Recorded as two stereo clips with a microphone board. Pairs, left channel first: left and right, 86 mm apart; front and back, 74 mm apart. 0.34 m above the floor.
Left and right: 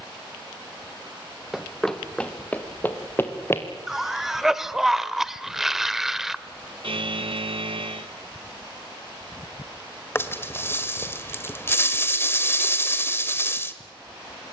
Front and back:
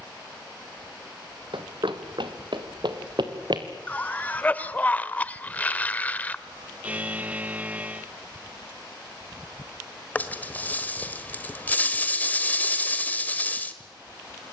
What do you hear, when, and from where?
1.5 s running footsteps: straight behind, 1.7 m; by 3.6 s 155° left, 3 m
3.9 s a cough: 10° right, 1.0 m
6.8 s a buzzer: 105° right, 0.7 m
10.2 s a rattle: 50° left, 1.7 m